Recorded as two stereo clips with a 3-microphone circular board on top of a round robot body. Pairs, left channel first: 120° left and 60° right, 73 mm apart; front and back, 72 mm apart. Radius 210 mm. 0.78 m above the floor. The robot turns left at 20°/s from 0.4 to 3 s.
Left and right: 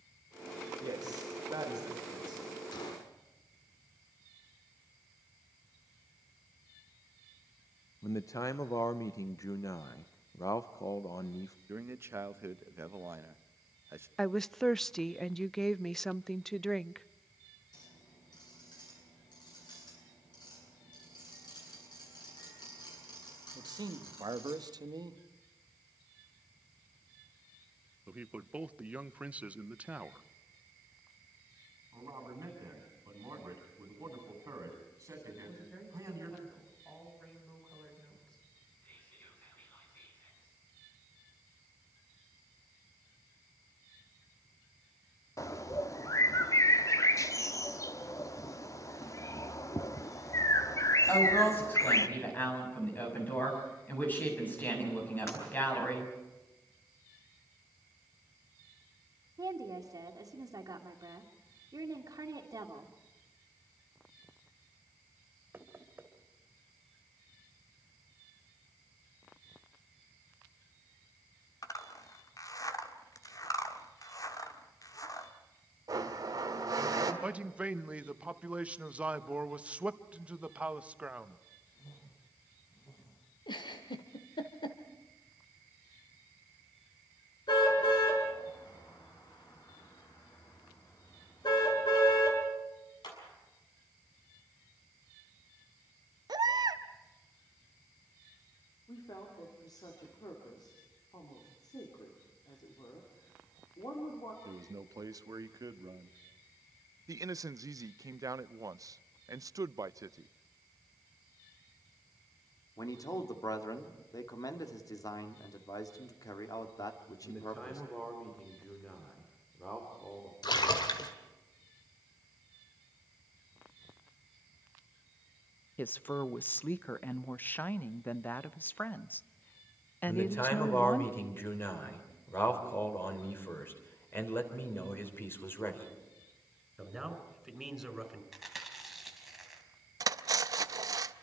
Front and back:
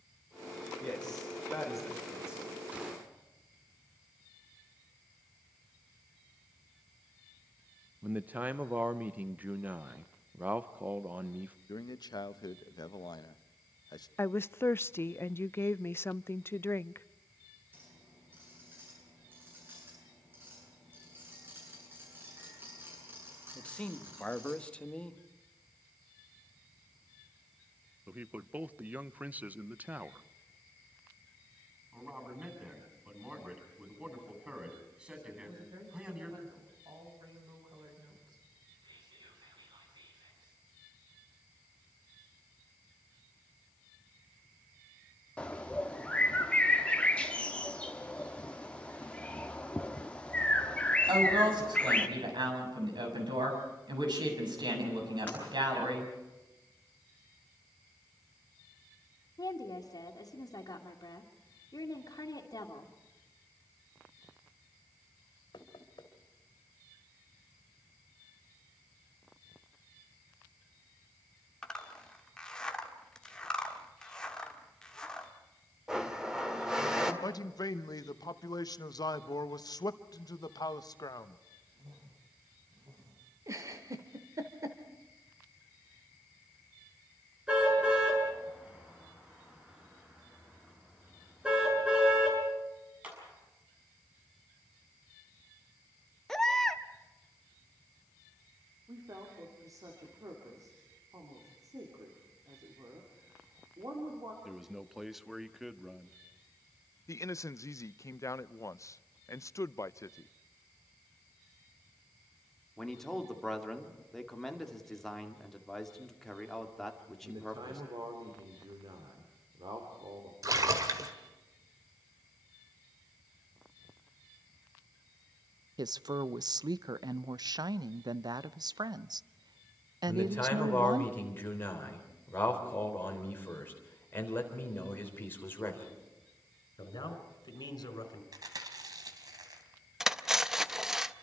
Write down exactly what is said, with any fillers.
Yes, that is different. When the time of our meeting drew nigh, Ralph called on me during the childhood of Evelina. As I was thirsty, and you gave me something to drink. It seemed barbarous to me. So he put both the young princes in the tower. Robert met them, but Margaret, with wonderful courage, said to him, "I am your..." All rainbow-colored notes. "Oh, girls," exclaimed Rita Allen from the open door, in which she had been standing looking up at the gallery. "Candy," I said, as soon as I got my breath. "You're an incarnate devil." Fighting vainly, the population of Zybor was swept into the palace ground. We felt that for such a purpose, almost sacred, as it were, one would want... There was no place where he could run. The innocent Zizi came down at once, and stood by Titi. When he told the brethren, they commended his design and advised him to carry out that which he purposed. When the time of our meeting drew nigh, Ralph called... His fur was sleeker and more shining than that of his friends. And when the time no of our one... meeting drew nigh, Ralph called on me first, and let me know his piece was ready. So now, if it means a rough and...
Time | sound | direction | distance
0.8 | a man speaking | 70° right | 4 m
2.7 | a gunshot | 110° left | 2.0 m
8.0 | a man speaking | 120° left | 0.8 m
11.7 | a man speaking | 10° right | 1.0 m
14.2 | a woman speaking | 35° left | 0.6 m
17.7 | a clink | 120° left | 9 m
23.6 | a man speaking | 75° right | 1.3 m
28.1 | a man speaking | 120° right | 1.0 m
31.9 | a man speaking | 105° right | 9 m
35.4 | a woman speaking | 160° right | 8.5 m
38.8 | whispering | 170° right | 8.5 m
45.4 | a bird | 75° left | 0.8 m
51.1 | a woman speaking | 175° right | 6.5 m
55.3 | breaking glass | 70° left | 9.5 m
59.4 | a woman speaking | 30° right | 2.5 m
65.5 | knocking | straight ahead | 2.5 m
71.6 | a zipper | 80° left | 1.4 m
75.9 | a blender | 100° right | 1.9 m
77.2 | a man speaking | 10° left | 1.3 m
81.7 | a whoosh | 155° left | 5 m
83.5 | a giggle | 130° left | 0.7 m
87.5 | a car horn | 100° left | 6 m
93.0 | a clap | 105° left | 6.5 m
96.3 | a baby crying | 85° right | 1.2 m
98.9 | a woman speaking | 145° left | 3.5 m
104.4 | a man speaking | 95° right | 1.5 m
107.1 | a man speaking | 35° right | 0.7 m
112.8 | a man speaking | 85° left | 2 m
117.2 | a man speaking | 165° right | 2.5 m
120.4 | a splash | 140° left | 1.9 m
125.8 | a woman speaking | straight behind | 0.7 m
130.1 | a man speaking | 60° left | 3.5 m
136.8 | a man speaking | 25° left | 4 m
138.3 | chewing | 145° right | 2 m
140.0 | cutlery clinking | 95° right | 0.7 m